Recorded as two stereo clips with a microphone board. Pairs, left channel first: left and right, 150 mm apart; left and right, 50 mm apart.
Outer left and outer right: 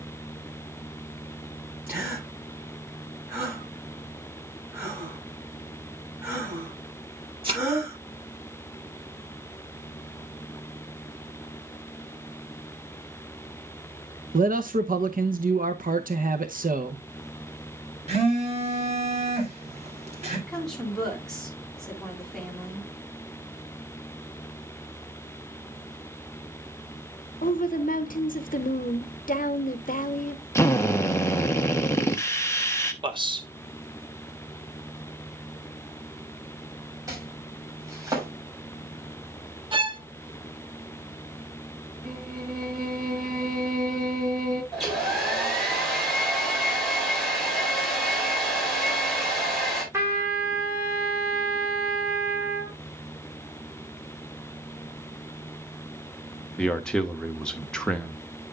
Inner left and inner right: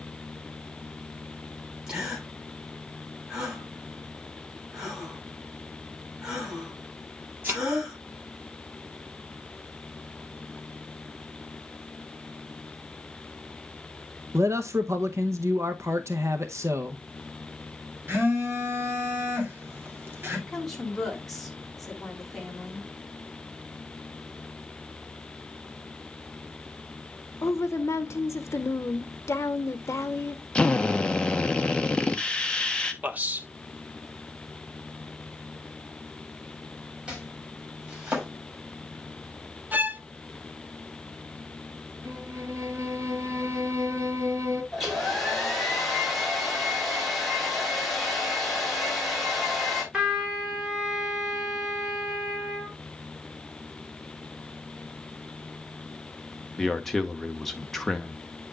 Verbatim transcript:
Let us Republicans do our part to have it so. That comes from books, said one of the family. Over the mountains of the moon, down the valley. Bus. The artillery was in trim.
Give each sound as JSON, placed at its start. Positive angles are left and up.
{"t": 1.9, "sound": "a gasp", "side_deg": -15, "distance_m": 7.5}
{"t": 7.4, "sound": "a thud", "side_deg": -35, "distance_m": 7.0}
{"t": 14.3, "sound": "a man speaking", "side_deg": -60, "distance_m": 0.8}
{"t": 18.1, "sound": "a phone buzzing", "side_deg": -45, "distance_m": 3.0}
{"t": 20.5, "sound": "a woman speaking", "side_deg": 5, "distance_m": 3.0}
{"t": 27.4, "sound": "a woman speaking", "side_deg": 60, "distance_m": 0.9}
{"t": 30.6, "sound": "a drill", "side_deg": 15, "distance_m": 1.0}
{"t": 33.0, "sound": "a man speaking", "side_deg": -30, "distance_m": 1.3}
{"t": 37.1, "sound": "chopping", "side_deg": -20, "distance_m": 5.5}
{"t": 39.7, "sound": "a violin", "side_deg": -30, "distance_m": 0.7}
{"t": 42.0, "sound": "a violin", "side_deg": -60, "distance_m": 2.5}
{"t": 44.7, "sound": "a hair dryer", "side_deg": 0, "distance_m": 5.5}
{"t": 49.9, "sound": "a trumpet", "side_deg": -15, "distance_m": 4.5}
{"t": 56.6, "sound": "a man speaking", "side_deg": 5, "distance_m": 1.3}